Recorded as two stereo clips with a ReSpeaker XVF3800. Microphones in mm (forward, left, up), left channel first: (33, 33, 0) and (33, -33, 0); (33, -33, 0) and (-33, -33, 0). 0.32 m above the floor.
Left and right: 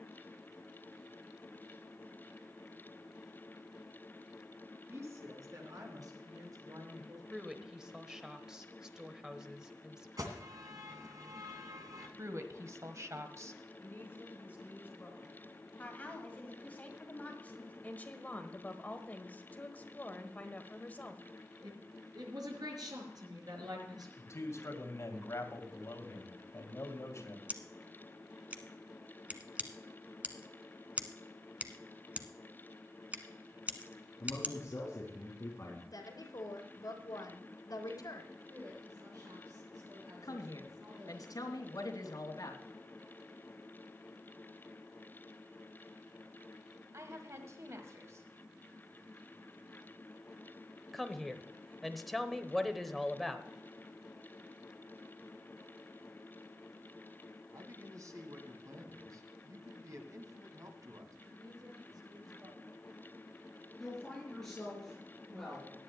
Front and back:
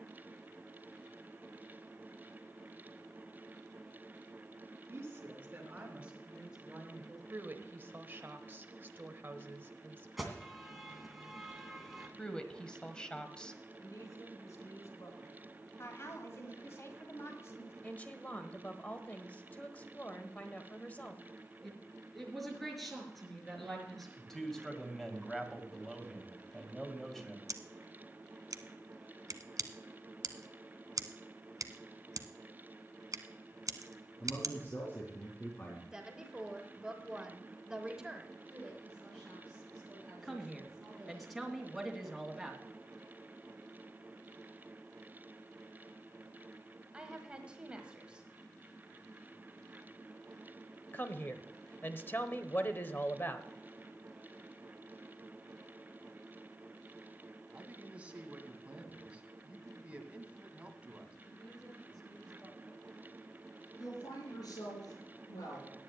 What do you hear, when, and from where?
4.9 s a woman speaking: 130° right, 4 m; by 7.2 s 95° right, 5.5 m
7.3 s a woman speaking: 165° right, 1.2 m
10.2 s an alarm: 90° right, 2.5 m
12.2 s a woman speaking: 75° right, 1.4 m
13.8 s a woman speaking: 30° left, 4 m
15.8 s a woman speaking: 30° left, 2 m
17.8 s a woman speaking: 45° left, 1.5 m
21.6 s a woman speaking: 90° right, 5 m
24.2 s a man speaking: 80° left, 2 m
27.5 s scissors: 155° right, 0.9 m
34.2 s a man speaking: 50° left, 3 m
35.9 s a woman speaking: 95° left, 3.5 m
38.5 s a woman speaking: 80° right, 5 m
40.2 s a woman speaking: 90° left, 2.5 m
46.9 s a woman speaking: 110° right, 1.9 m
50.9 s a woman speaking: straight ahead, 1.0 m
57.5 s a man speaking: 115° right, 2.5 m
61.2 s a woman speaking: 65° right, 7.5 m
63.8 s a woman speaking: 5° left, 4.5 m